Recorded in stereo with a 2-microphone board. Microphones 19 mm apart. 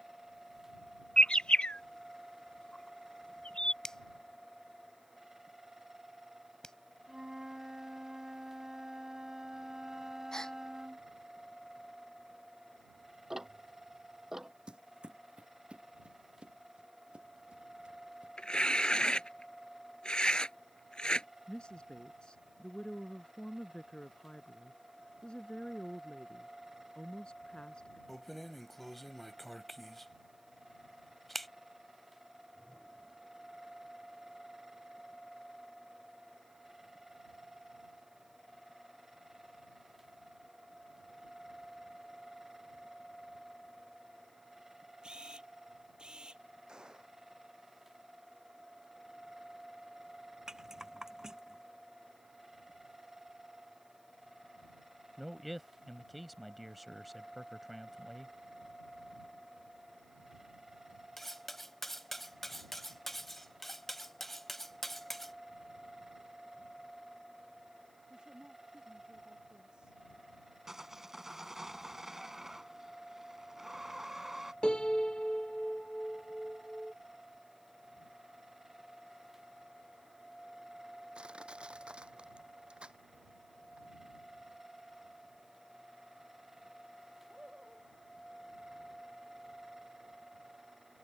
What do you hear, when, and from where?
1.2 s a bird: 70° left (ahead or behind)
3.8 s a finger snap: 35° left (ahead or behind)
7.1 s a flute: 30° right (ahead or behind)
10.3 s a gasp: 35° left (ahead or behind)
13.3 s ticking: 25° right (ahead or behind)
14.7 s footsteps: 55° right (ahead or behind); by 19.4 s 85° right
18.4 s tearing paper: 80° left
21.5 s a woman speaking: 70° left (ahead or behind)
28.1 s keys jangling: 5° left (ahead or behind)
32.3 s a whoosh: 45° left (ahead or behind)
45.0 s a camera shutter: 55° right (ahead or behind)
46.7 s a gunshot: 50° right (ahead or behind)
50.5 s a rattle: 30° right (ahead or behind)
55.2 s a man speaking: 5° right (ahead or behind)
61.2 s cutlery clinking: 10° left (ahead or behind)
68.1 s a woman speaking: 60° right (ahead or behind)
70.7 s sawing: 25° right (ahead or behind)
74.6 s a piano: 70° left (ahead or behind)
81.2 s crushing: 85° right
87.3 s laughter: 65° right (ahead or behind)